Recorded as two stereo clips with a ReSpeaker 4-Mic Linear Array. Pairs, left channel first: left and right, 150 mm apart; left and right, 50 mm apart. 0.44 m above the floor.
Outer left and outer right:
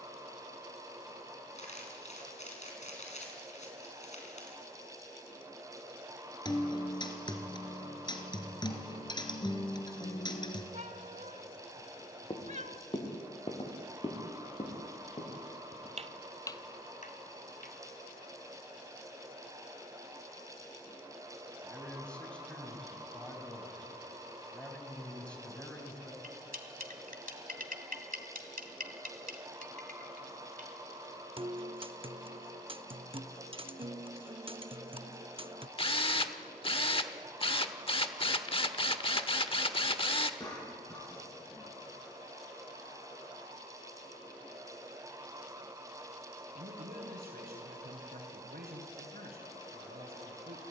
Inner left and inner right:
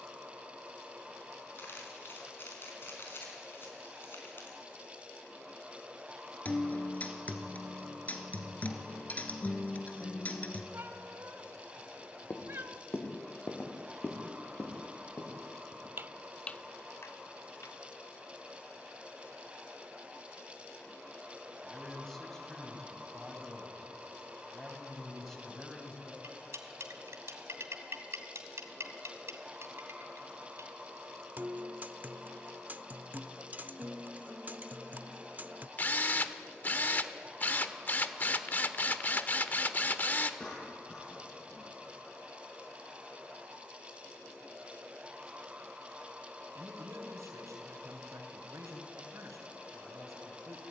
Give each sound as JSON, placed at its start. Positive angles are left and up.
{"t": 1.6, "sound": "crumpling", "side_deg": 45, "distance_m": 5.0}
{"t": 6.5, "sound": "a guitar", "side_deg": 30, "distance_m": 2.0}
{"t": 10.7, "sound": "a cat meowing", "side_deg": -50, "distance_m": 1.1}
{"t": 12.3, "sound": "footsteps", "side_deg": 30, "distance_m": 3.5}
{"t": 16.0, "sound": "footsteps", "side_deg": -45, "distance_m": 0.6}
{"t": 21.6, "sound": "a man speaking", "side_deg": 5, "distance_m": 3.5}
{"t": 26.2, "sound": "cutlery clinking", "side_deg": -60, "distance_m": 2.0}
{"t": 31.4, "sound": "a guitar", "side_deg": -35, "distance_m": 0.5}
{"t": 35.8, "sound": "a drill", "side_deg": 35, "distance_m": 1.0}
{"t": 40.4, "sound": "a cough", "side_deg": 20, "distance_m": 5.0}
{"t": 46.5, "sound": "a man speaking", "side_deg": -70, "distance_m": 3.0}